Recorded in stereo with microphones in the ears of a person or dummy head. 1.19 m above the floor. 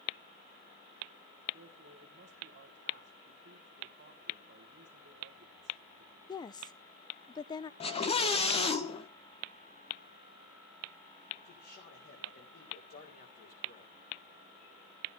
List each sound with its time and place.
1.5 s a man speaking: 60° right (ahead or behind), 1.8 m
6.3 s a woman speaking: 20° left (ahead or behind), 0.5 m
7.8 s a scream: 25° left (ahead or behind), 1.0 m
11.4 s a man speaking: 45° left (ahead or behind), 3 m